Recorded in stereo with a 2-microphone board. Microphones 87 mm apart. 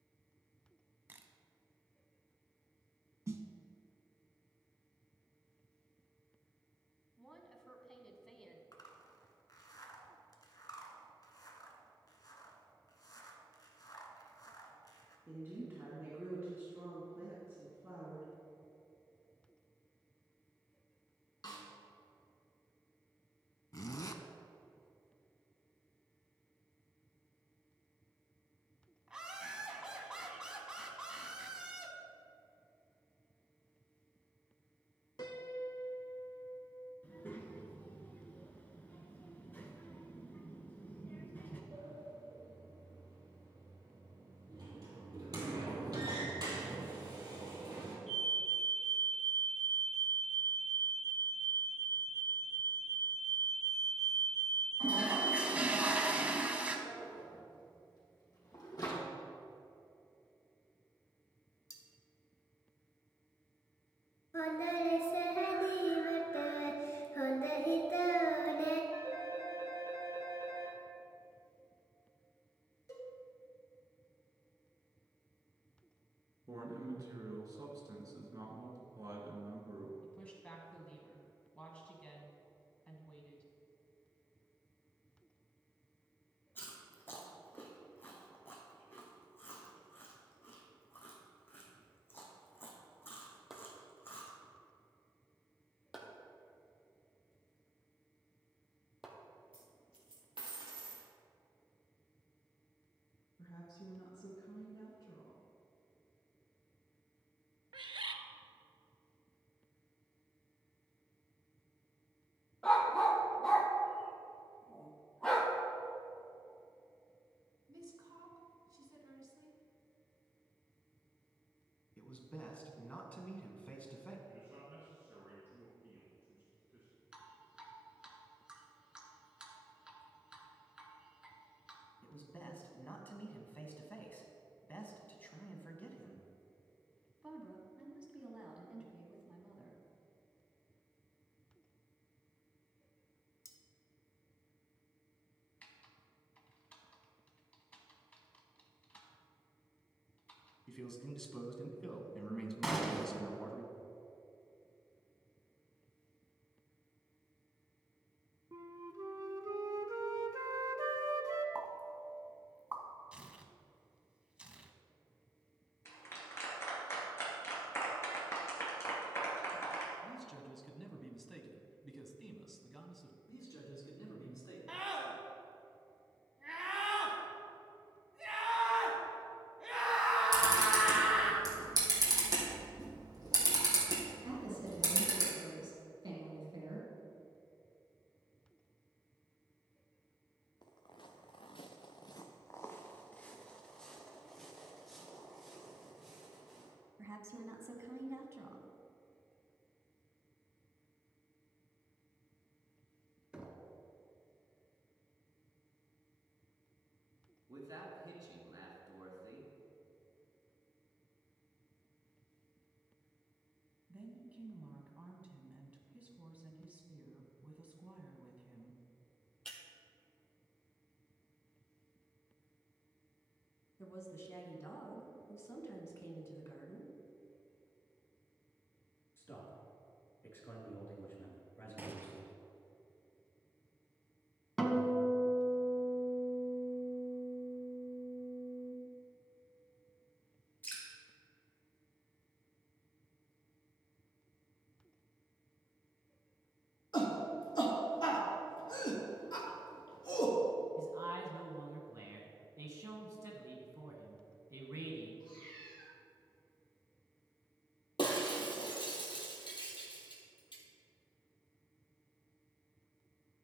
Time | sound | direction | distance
1.1 | a camera shutter | 25° right (ahead or behind) | 0.7 m
3.3 | a snare drum | 35° right (ahead or behind) | 0.6 m
7.2 | a woman speaking | 5° left (ahead or behind) | 1.1 m
8.7 | a zipper | 45° left (ahead or behind) | 1.1 m
15.3 | a woman speaking | 30° right (ahead or behind) | 2 m
21.4 | a snare drum | 50° left (ahead or behind) | 1.9 m
23.7 | a zipper | 45° left (ahead or behind) | 0.6 m
29.1 | laughter | 10° right (ahead or behind) | 1.5 m
35.2 | a piano | 55° left (ahead or behind) | 0.7 m
37.0 | a child speaking | 20° left (ahead or behind) | 1.8 m
41.7 | a sliding door | 50° right (ahead or behind) | 2.5 m
48.1 | a fire alarm | centre (ahead or behind) | 2.5 m
54.8 | a toilet flushing | 15° right (ahead or behind) | 0.9 m
56.9 | a drawer | 45° left (ahead or behind) | 3 m
61.7 | cutlery clinking | 40° left (ahead or behind) | 1.1 m
64.3 | singing | 30° left (ahead or behind) | 1.0 m
68.9 | a phone ringing | 50° right (ahead or behind) | 2.5 m
72.9 | a cowbell | 40° left (ahead or behind) | 2.5 m
76.5 | a man speaking | 45° right (ahead or behind) | 2.0 m
80.0 | a woman speaking | 15° left (ahead or behind) | 1.2 m
86.5 | chewing | 25° left (ahead or behind) | 2.0 m
93.5 | chopping | 5° right (ahead or behind) | 2 m
99.5 | a dropped coin | 75° right (ahead or behind) | 3.5 m
103.4 | a woman speaking | 55° left (ahead or behind) | 1.9 m
107.7 | a bird | 75° right (ahead or behind) | 0.6 m
112.6 | a dog barking | 10° left (ahead or behind) | 1.7 m
117.7 | a woman speaking | 50° right (ahead or behind) | 1.8 m
122.0 | a man speaking | 15° left (ahead or behind) | 1.4 m
124.3 | a man speaking | 25° right (ahead or behind) | 1.9 m
127.1 | dripping | 10° right (ahead or behind) | 1.8 m
132.0 | a man speaking | 20° left (ahead or behind) | 1.3 m
137.2 | a woman speaking | 15° right (ahead or behind) | 1.6 m
143.4 | cutlery clinking | 40° left (ahead or behind) | 0.7 m
145.6 | typing on a keyboard | 15° left (ahead or behind) | 1.3 m
150.7 | a man speaking | 5° left (ahead or behind) | 1.2 m
152.6 | a gunshot | centre (ahead or behind) | 1.2 m
158.5 | a flute | 45° right (ahead or behind) | 0.6 m
161.6 | a pop | 20° right (ahead or behind) | 1.5 m
163.1 | tearing paper | 15° right (ahead or behind) | 0.7 m
165.8 | a clap | 35° left (ahead or behind) | 2.5 m
170.0 | a man speaking | 5° left (ahead or behind) | 1.0 m
173.2 | a man speaking | 45° left (ahead or behind) | 2 m
174.7 | a scream | 10° right (ahead or behind) | 1.1 m
180.3 | a camera shutter | 50° right (ahead or behind) | 3.5 m
184.2 | a woman speaking | 60° right (ahead or behind) | 2.5 m
190.6 | footsteps | 55° left (ahead or behind) | 1.4 m
197.0 | a woman speaking | 30° right (ahead or behind) | 1.1 m
203.3 | knocking | 15° right (ahead or behind) | 1.1 m
207.5 | a man speaking | 50° right (ahead or behind) | 2 m
213.9 | a woman speaking | 20° right (ahead or behind) | 1.3 m
219.4 | breaking glass | 10° left (ahead or behind) | 1.6 m
223.8 | a woman speaking | 35° left (ahead or behind) | 1.5 m
229.2 | a man speaking | 25° left (ahead or behind) | 2.5 m
231.8 | a gunshot | 25° right (ahead or behind) | 0.7 m
234.6 | a guitar | 5° left (ahead or behind) | 1.3 m
240.6 | dripping | 25° left (ahead or behind) | 3 m
246.9 | a shout | 60° left (ahead or behind) | 2.5 m
250.8 | a man speaking | 40° right (ahead or behind) | 1.4 m
255.2 | a cat meowing | 60° left (ahead or behind) | 2.5 m
258.0 | breaking glass | 65° left (ahead or behind) | 1.7 m